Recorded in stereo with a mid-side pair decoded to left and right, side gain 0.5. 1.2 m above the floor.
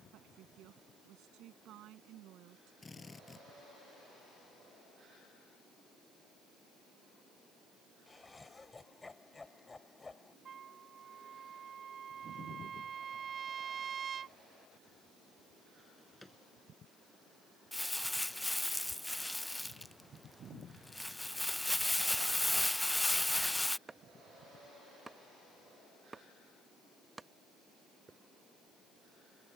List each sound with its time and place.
0.1 s a woman speaking: 70° right
2.8 s a drill: 25° left
8.1 s laughter: 20° left
10.4 s a trumpet: 45° right
15.8 s a drawer: 5° left
17.7 s crumpling: 10° left
23.9 s chopping: 25° right
28.1 s a hiss: 25° right